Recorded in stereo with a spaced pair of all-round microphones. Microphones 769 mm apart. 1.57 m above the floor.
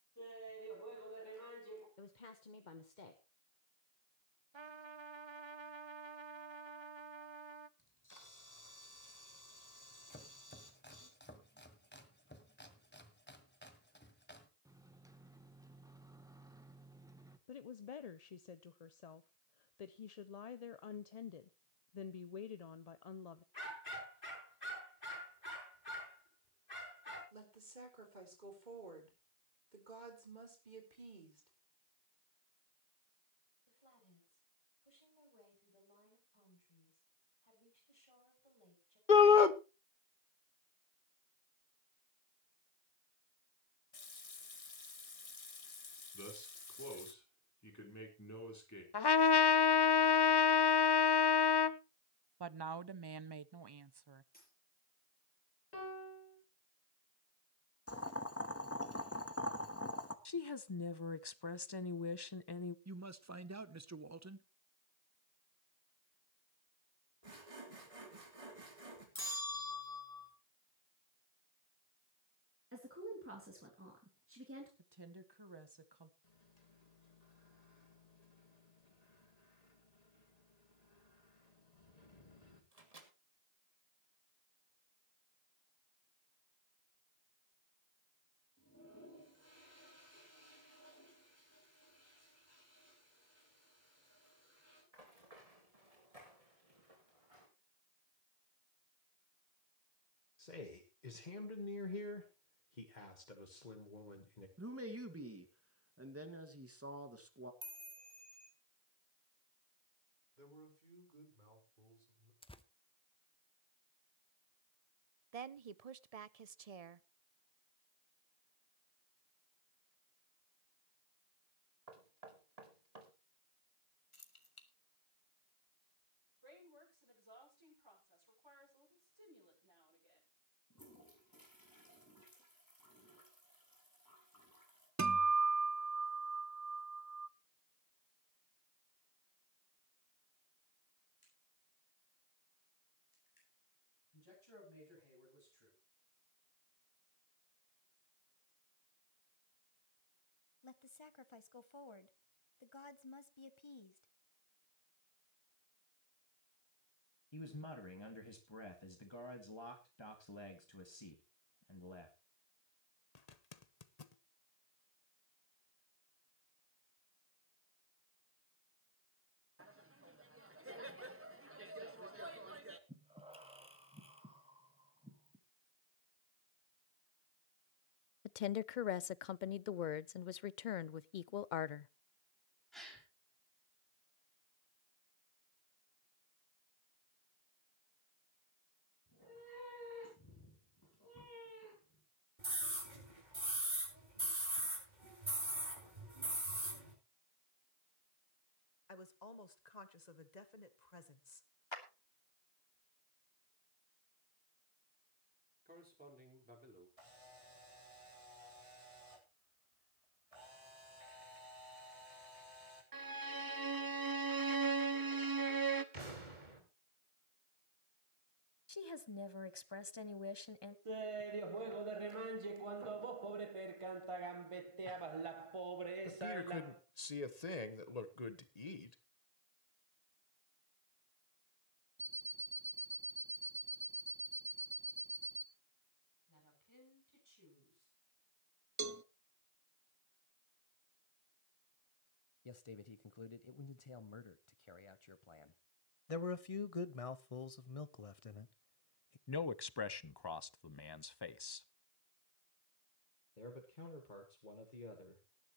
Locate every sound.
0.1 s laughter: 20° left (ahead or behind), 8 m
2.0 s a woman speaking: 70° left (ahead or behind), 1.3 m
4.5 s a trumpet: 40° right (ahead or behind), 0.8 m
7.8 s a camera shutter: 25° left (ahead or behind), 3 m
10.1 s chopping: 15° left (ahead or behind), 1.7 m
14.7 s a microwave: 5° right (ahead or behind), 1.1 m
17.5 s a woman speaking: 55° left (ahead or behind), 0.7 m
23.5 s a dog barking: 60° left (ahead or behind), 7 m
27.3 s a woman speaking: 75° right (ahead or behind), 4 m
33.7 s a woman speaking: 40° left (ahead or behind), 9 m
39.1 s a shout: 75° left (ahead or behind), 1.2 m
43.9 s a running tap: 50° left (ahead or behind), 1.1 m
46.1 s a man speaking: 20° left (ahead or behind), 4.5 m
48.9 s a trumpet: 35° left (ahead or behind), 0.5 m
52.4 s a woman speaking: 35° right (ahead or behind), 0.5 m
54.3 s a dropped coin: 10° left (ahead or behind), 7.5 m
55.7 s a piano: 55° left (ahead or behind), 4 m
57.9 s boiling: 20° left (ahead or behind), 1.1 m
60.2 s a woman speaking: 35° left (ahead or behind), 0.6 m
62.9 s a man speaking: 20° right (ahead or behind), 0.8 m
67.2 s sawing: 45° right (ahead or behind), 3.5 m
69.2 s a bell: 25° left (ahead or behind), 3 m
72.7 s a woman speaking: 15° right (ahead or behind), 2.5 m
74.8 s a woman speaking: 30° right (ahead or behind), 1.5 m
76.2 s a microwave: 55° left (ahead or behind), 3 m
82.7 s a microwave: 50° right (ahead or behind), 3 m
88.6 s a toilet flushing: 20° left (ahead or behind), 8.5 m
94.9 s running footsteps: 55° right (ahead or behind), 6 m; by 97.5 s 40° right (ahead or behind), 5.5 m
100.4 s a man speaking: 70° left (ahead or behind), 1.7 m
104.6 s a man speaking: 20° right (ahead or behind), 1.9 m
107.6 s a chime: 60° right (ahead or behind), 2.5 m
110.4 s a man speaking: 85° right, 4.5 m
112.4 s tearing paper: 10° left (ahead or behind), 0.7 m
115.3 s a woman speaking: 55° right (ahead or behind), 0.7 m
121.9 s knocking: 55° right (ahead or behind), 2.5 m
124.1 s keys jangling: 40° left (ahead or behind), 1.6 m
126.4 s a woman speaking: 35° right (ahead or behind), 6 m
130.7 s a toilet flushing: 25° left (ahead or behind), 4 m
135.0 s a guitar: 25° right (ahead or behind), 0.6 m
141.2 s a crack: 25° left (ahead or behind), 8 m
144.1 s a man speaking: 35° left (ahead or behind), 9.5 m
150.6 s a woman speaking: 40° left (ahead or behind), 1.0 m
157.3 s a man speaking: 35° left (ahead or behind), 2.0 m
163.2 s a zipper: 55° left (ahead or behind), 0.9 m
169.6 s laughter: 15° right (ahead or behind), 1.6 m
172.9 s breathing: 10° right (ahead or behind), 2.0 m
178.2 s a woman speaking: 75° left (ahead or behind), 0.6 m
182.7 s a gasp: centre (ahead or behind), 5 m
189.1 s a cat meowing: 30° left (ahead or behind), 8 m
192.4 s a scream: 75° right (ahead or behind), 7.5 m
198.9 s a woman speaking: 60° left (ahead or behind), 1.4 m
201.7 s a clap: 35° left (ahead or behind), 2.5 m
205.7 s a man speaking: 10° right (ahead or behind), 4.5 m
207.0 s a camera shutter: 45° right (ahead or behind), 4 m
212.9 s a violin: 30° right (ahead or behind), 1.1 m
215.9 s an explosion: 75° right (ahead or behind), 3.5 m
218.7 s a woman speaking: 35° left (ahead or behind), 1.0 m
220.8 s laughter: 45° right (ahead or behind), 1.0 m
226.0 s a man speaking: 55° left (ahead or behind), 1.4 m
232.0 s an alarm clock: 10° right (ahead or behind), 0.7 m
236.3 s a woman speaking: 25° left (ahead or behind), 8 m
238.8 s a cowbell: 25° right (ahead or behind), 0.5 m
242.4 s a man speaking: 40° left (ahead or behind), 0.8 m
246.1 s a man speaking: 50° left (ahead or behind), 0.8 m
249.3 s a man speaking: 35° left (ahead or behind), 0.6 m
253.4 s a man speaking: 80° left, 1.8 m